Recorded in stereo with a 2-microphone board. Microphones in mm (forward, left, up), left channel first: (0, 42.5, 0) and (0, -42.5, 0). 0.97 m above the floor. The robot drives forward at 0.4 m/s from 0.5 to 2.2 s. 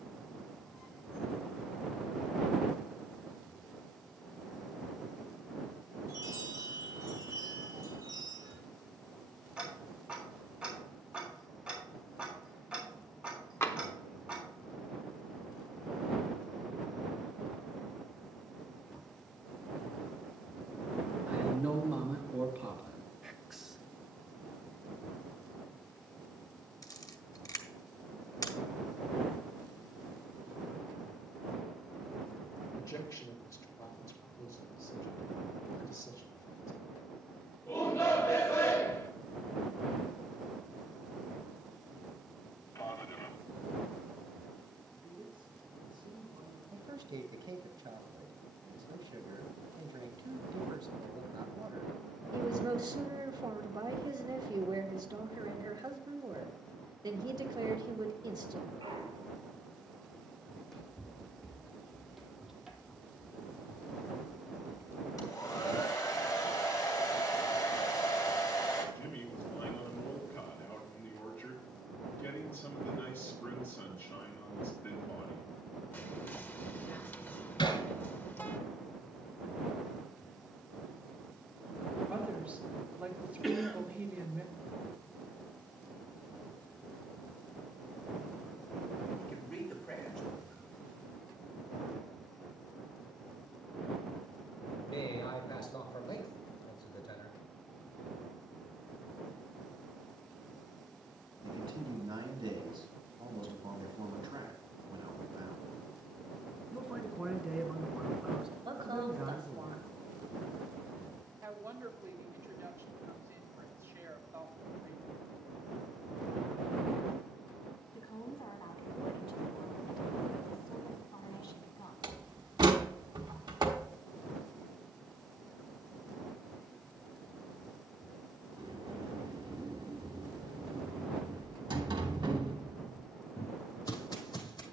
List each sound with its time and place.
6.1 s a chime: 35° right (ahead or behind), 5 m
9.6 s ticking: 10° right (ahead or behind), 3 m
13.6 s tapping: 30° left (ahead or behind), 0.7 m
18.9 s a drawer: centre (ahead or behind), 4.5 m
21.3 s a man speaking: 20° right (ahead or behind), 1.2 m
23.2 s whispering: 5° right (ahead or behind), 0.7 m
26.8 s a camera shutter: 40° left (ahead or behind), 0.7 m
32.7 s a man speaking: 40° left (ahead or behind), 2.5 m
37.7 s a shout: 35° left (ahead or behind), 1.4 m
42.8 s a man speaking: 40° left (ahead or behind), 1.0 m
44.9 s a man speaking: 75° right (ahead or behind), 3.5 m
46.7 s a man speaking: 60° right (ahead or behind), 1.0 m
52.3 s a woman speaking: 55° right (ahead or behind), 1.0 m
58.8 s a clunk: 85° right, 2 m
60.5 s running footsteps: 5° left (ahead or behind), 2.5 m; by 65.0 s 30° right (ahead or behind), 1.1 m
65.2 s a hair dryer: 45° left (ahead or behind), 2.5 m
69.0 s a man speaking: 25° left (ahead or behind), 3 m
75.9 s whispering: 25° left (ahead or behind), 0.6 m
77.6 s hammering: 70° left (ahead or behind), 2 m
82.1 s a woman speaking: 15° right (ahead or behind), 2.5 m
83.4 s a cough: centre (ahead or behind), 1.9 m
89.2 s a man speaking: 10° left (ahead or behind), 4 m
94.7 s a man speaking: 75° left (ahead or behind), 2 m
101.4 s a man speaking: 70° right (ahead or behind), 2.5 m
106.7 s a man speaking: 10° right (ahead or behind), 0.9 m
108.6 s a woman speaking: 70° right (ahead or behind), 2 m
111.4 s a woman speaking: 30° right (ahead or behind), 1.1 m
117.9 s a woman speaking: 75° left (ahead or behind), 1.6 m
122.0 s a door slam: 60° right (ahead or behind), 0.9 m
128.6 s a sliding door: 75° right (ahead or behind), 1.4 m
133.4 s footsteps: 35° left (ahead or behind), 1.1 m; by 134.6 s 60° left (ahead or behind), 2 m